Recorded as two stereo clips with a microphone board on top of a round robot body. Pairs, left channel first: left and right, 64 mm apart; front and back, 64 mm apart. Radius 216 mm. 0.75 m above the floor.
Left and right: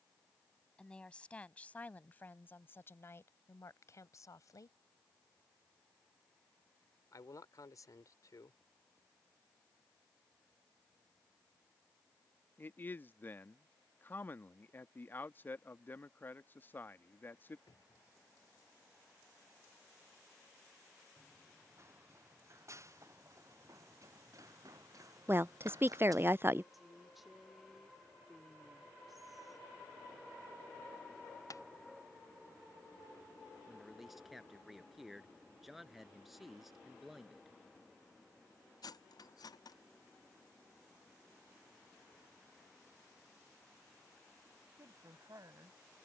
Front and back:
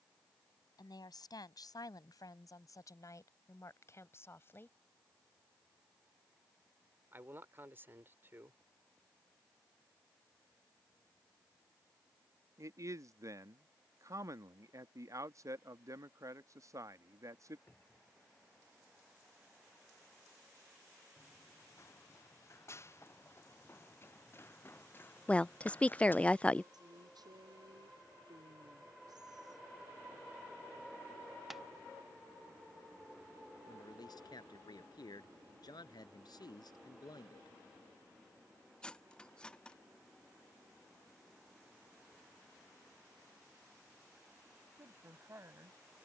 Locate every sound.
0.8 s a woman speaking: 15° left; by 4.8 s 60° left
7.1 s a man speaking: 125° left
12.6 s a man speaking: 150° left
17.7 s a cupboard door: 60° left
21.2 s running footsteps: 40° right; by 26.3 s 60° right
25.3 s a woman speaking: 60° right
26.7 s a woman speaking: straight behind
31.5 s tapping: 95° left
33.7 s a man speaking: 5° right
38.8 s cutlery clinking: 75° left
44.8 s a woman speaking: 125° right